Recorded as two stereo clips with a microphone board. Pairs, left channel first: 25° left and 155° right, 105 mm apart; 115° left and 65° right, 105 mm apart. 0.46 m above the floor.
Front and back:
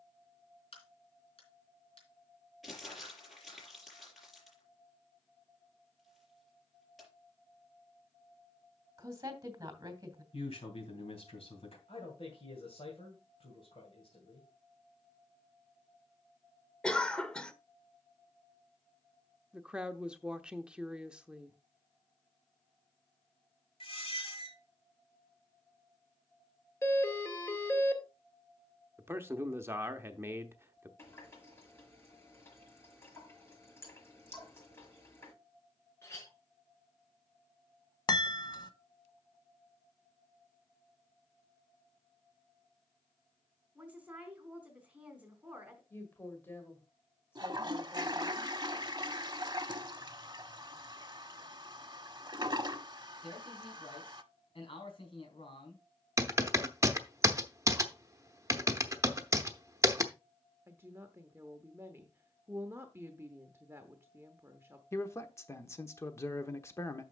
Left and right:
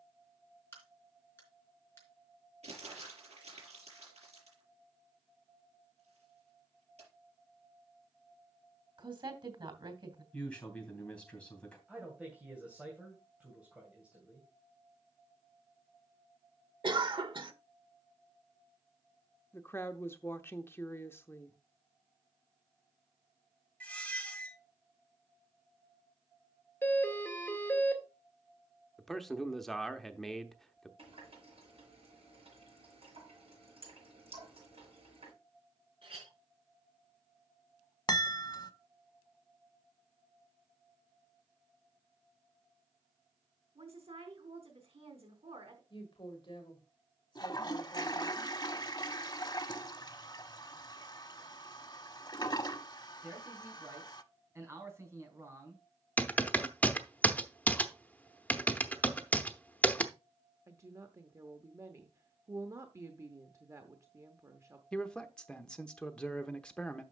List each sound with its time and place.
0.7 s a crack: 45° left, 3.5 m
2.6 s crumpling: 70° right, 5.5 m
9.0 s a woman speaking: 105° right, 2.5 m
10.3 s a man speaking: 35° left, 3 m
11.9 s a man speaking: 10° left, 3 m
16.8 s a cough: 55° right, 1.2 m
19.5 s a woman speaking: 135° left, 0.8 m
23.8 s a squeak: 40° left, 1.6 m
26.8 s a doorbell: 60° left, 1.6 m
29.0 s a man speaking: 165° right, 0.8 m
31.0 s a running tap: 45° right, 7 m
36.0 s a clink: 40° right, 4.5 m
38.1 s a chime: 65° left, 0.6 m
43.8 s a woman speaking: 80° right, 3.5 m
45.9 s a woman speaking: 85° left, 2 m
47.4 s a toilet flushing: 160° left, 0.6 m
53.2 s a man speaking: 5° right, 4.5 m
56.2 s typing on a keyboard: 175° left, 0.9 m
60.7 s a woman speaking: 105° right, 1.0 m
64.9 s a man speaking: 40° left, 1.0 m